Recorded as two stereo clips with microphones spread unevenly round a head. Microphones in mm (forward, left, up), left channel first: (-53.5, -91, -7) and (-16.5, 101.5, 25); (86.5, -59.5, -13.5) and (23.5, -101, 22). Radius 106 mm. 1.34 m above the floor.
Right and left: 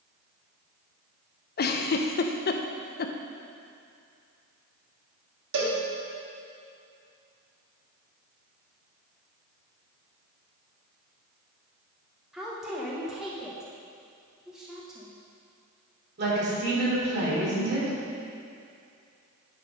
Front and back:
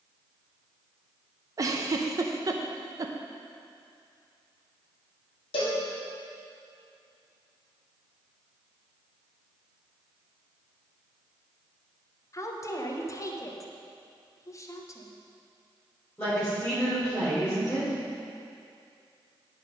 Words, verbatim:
"How dare you take it?" he shouted. Like a scene in a play, isn't it?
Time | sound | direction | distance
1.6 | a giggle | 145° right | 0.6 m
5.5 | a cowbell | 65° left | 1.6 m
12.3 | a woman speaking | 10° right | 1.3 m
16.2 | a woman speaking | 115° left | 3.5 m